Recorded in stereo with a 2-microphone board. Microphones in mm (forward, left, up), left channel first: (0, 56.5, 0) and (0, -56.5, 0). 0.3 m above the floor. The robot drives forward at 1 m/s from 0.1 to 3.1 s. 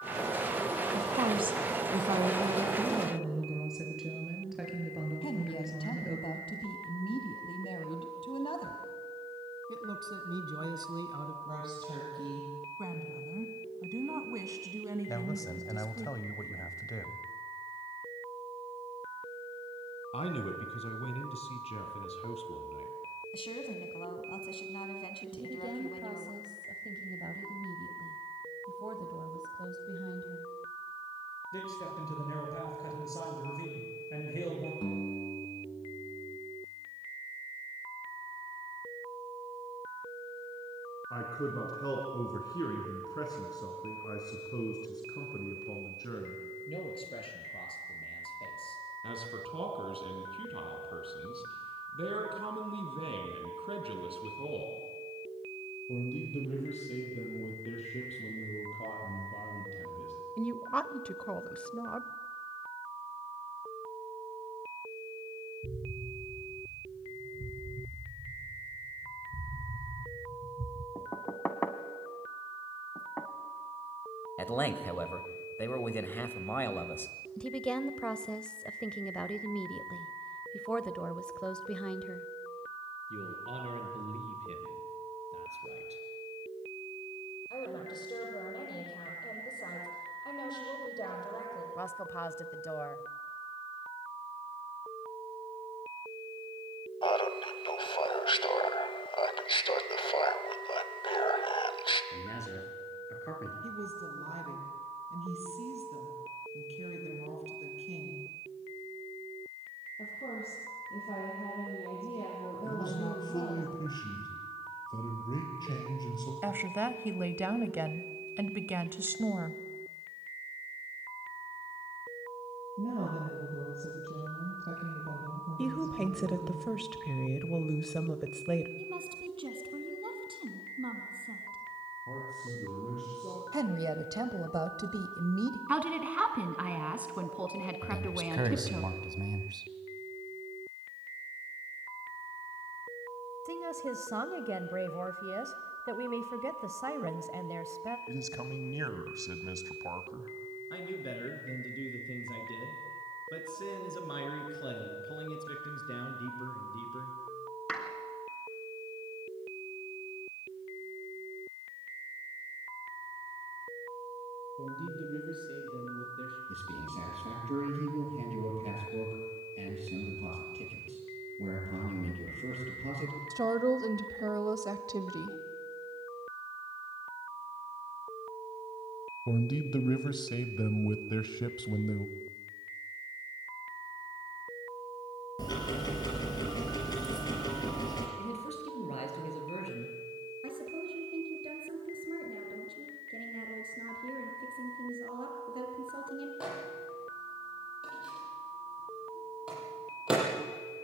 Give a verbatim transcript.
Of course, if I were the little girl, said the gentleman, tucking the bundle from Henrietta about to be immediately married to another. It looks at me joyously out of roast turkey. Grandmother, I do not wish to do anything. Now listen, and I will tell you what you have to do. I knew it because I went in to see Jeff in his house one night. Assuredly, Niccolo, else I should not have ventured to interrupt you when you were... She began the process of thinking about it immediately, before the door was closed behind her. Dick stepped into the narrow path cut inside the ravine, and hailed one... I could not help overhearing him pressing something I supposed his company upon the journey. No expression crossed the man's face. As for talkers and futile persons, they are commonly vain and credulous withal. For indeed the river saved them with their ships when they were caught in a violent tempest. And you oughtn't to call them snob. At length, however, they were within half a mile of us. And he began the process of thinking about it immediately, before the door was closed behind her. You'll honor and believe him. That's right. I would not disturb her on any account, and besides, I know she won't be down directly. Roscoe paused at the door. I don't need no fire starter. I can start the fire with my bare hands. Nazareth, a carpenter. He was delighted, and he seized them and carried them off to the king. Of course, if I had had any idea how ill I was not fully appreciated that a great change in so... After that, he lay down again and began to snore. Now then, little girl, said the gentleman, tucking the bundle. He who paints it at the first period will lose some of its later. He must be just where you left him, Mama said. Henrietta Temple about to be immediate. How did it happen, I asked, when Polton had crept away on tiptoe. Marked his manners. Sing us his song again, brave Orpheus, that we may forget the sirens and their spell. It is coming nearer, said Mister Parker. I knew better than to do the things I did, but sin is a miry clay, pulling its victims down deeper and deeper. Indeed, the river saved them with their... This being satisfactory, he will hand you a passbook and some deposit tickets, whereupon you make your first deposit. Startled into perilous activity. For indeed, the river saved them with their ships when they were... You had first given rise to his aversion. I suppose you think you've done something smart now, don't you? Getting that old snob here and fixing things all up without consulting him.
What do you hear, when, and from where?
0.9 s a woman speaking: 60° right (ahead or behind), 2.0 m; by 2.7 s 35° right (ahead or behind), 3 m
2.8 s a woman speaking: 5° right (ahead or behind), 5.5 m
5.2 s a woman speaking: 55° left (ahead or behind), 1.9 m
9.7 s a man speaking: 40° right (ahead or behind), 2.5 m
11.4 s a woman speaking: 40° right (ahead or behind), 9 m
12.8 s a woman speaking: 30° right (ahead or behind), 3 m
15.1 s a man speaking: 30° left (ahead or behind), 1.7 m
20.1 s a man speaking: 65° left (ahead or behind), 3 m
23.3 s a woman speaking: 55° left (ahead or behind), 3 m
25.3 s a woman speaking: 40° right (ahead or behind), 2 m
31.5 s a man speaking: 30° left (ahead or behind), 6.5 m
34.8 s a guitar: 45° left (ahead or behind), 3 m
41.1 s a man speaking: 35° left (ahead or behind), 3.5 m
46.7 s a man speaking: 55° left (ahead or behind), 5 m
49.0 s a man speaking: 55° right (ahead or behind), 4 m
55.9 s a man speaking: 80° left, 8 m
60.4 s a woman speaking: 10° left (ahead or behind), 0.9 m
65.6 s an explosion: 50° right (ahead or behind), 1.1 m
71.0 s knocking: 15° left (ahead or behind), 1.4 m
74.4 s a man speaking: 20° left (ahead or behind), 1.5 m
77.4 s a woman speaking: 10° left (ahead or behind), 1.0 m
83.1 s a man speaking: 75° right (ahead or behind), 4 m
87.5 s a woman speaking: 40° left (ahead or behind), 9 m
91.8 s a woman speaking: 20° left (ahead or behind), 0.9 m
97.0 s laughter: 50° left (ahead or behind), 1.6 m
102.1 s a man speaking: 25° left (ahead or behind), 5.5 m
103.6 s a woman speaking: 75° right (ahead or behind), 5 m
110.0 s a woman speaking: 60° left (ahead or behind), 6.5 m
112.6 s a man speaking: 40° left (ahead or behind), 5.5 m
116.4 s a woman speaking: 20° right (ahead or behind), 1.3 m
122.8 s a woman speaking: 75° right (ahead or behind), 6.5 m
125.6 s a woman speaking: centre (ahead or behind), 1.1 m
128.8 s a woman speaking: 50° right (ahead or behind), 3.5 m
132.1 s a man speaking: 5° left (ahead or behind), 7 m
133.5 s a woman speaking: 35° right (ahead or behind), 1.2 m
135.7 s a woman speaking: 15° right (ahead or behind), 2.5 m
137.8 s a man speaking: 40° right (ahead or behind), 2 m
143.4 s a woman speaking: 25° right (ahead or behind), 1.1 m
148.1 s a man speaking: 30° right (ahead or behind), 1.5 m
150.7 s a man speaking: 40° left (ahead or behind), 4.5 m
157.7 s a clap: 10° left (ahead or behind), 3 m
164.6 s a man speaking: 45° right (ahead or behind), 6 m
166.5 s a man speaking: 70° right (ahead or behind), 8 m
173.3 s a woman speaking: 35° right (ahead or behind), 1.3 m
179.3 s a man speaking: 40° left (ahead or behind), 1.3 m
185.4 s ticking: 35° left (ahead or behind), 4 m
188.2 s a man speaking: 75° left (ahead or behind), 6 m
190.4 s a woman speaking: 50° right (ahead or behind), 5 m
196.4 s a microwave: 10° right (ahead or behind), 8 m